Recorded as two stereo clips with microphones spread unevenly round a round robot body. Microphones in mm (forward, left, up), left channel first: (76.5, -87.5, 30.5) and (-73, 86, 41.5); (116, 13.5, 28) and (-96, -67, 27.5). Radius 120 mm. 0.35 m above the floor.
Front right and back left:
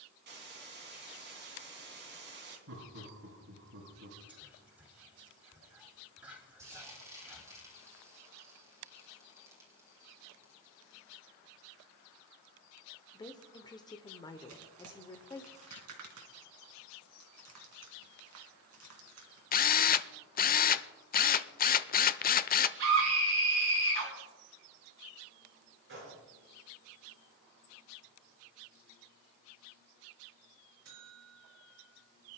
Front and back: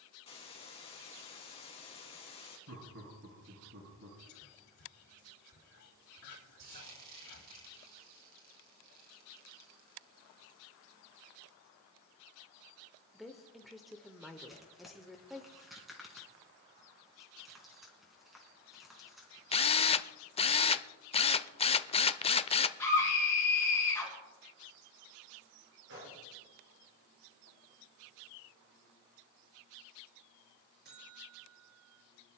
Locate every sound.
0.3 s a hiss: 90° left, 3 m
2.7 s laughter: 165° left, 3 m
4.3 s whispering: 45° left, 5 m
6.6 s frying: 150° right, 4 m
13.1 s a woman speaking: 70° right, 1.0 m
14.5 s tearing paper: 110° left, 2.5 m
19.5 s a drill: 30° right, 0.6 m
22.8 s a scream: 105° left, 3.5 m
25.9 s a gunshot: 170° left, 6 m
30.9 s a buzzer: 155° left, 6 m